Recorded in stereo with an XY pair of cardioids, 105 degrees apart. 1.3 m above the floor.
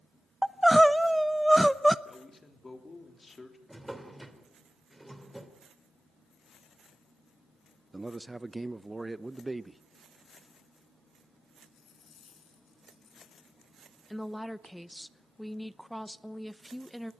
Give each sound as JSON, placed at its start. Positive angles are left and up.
{"t": 0.4, "sound": "crying", "azimuth_deg": -5, "distance_m": 0.7}
{"t": 2.0, "sound": "a man speaking", "azimuth_deg": 25, "distance_m": 3.5}
{"t": 3.7, "sound": "a drawer", "azimuth_deg": -5, "distance_m": 2.5}
{"t": 7.9, "sound": "a man speaking", "azimuth_deg": -15, "distance_m": 0.8}
{"t": 11.6, "sound": "a dropped coin", "azimuth_deg": 60, "distance_m": 6.0}
{"t": 14.1, "sound": "a woman speaking", "azimuth_deg": 0, "distance_m": 0.9}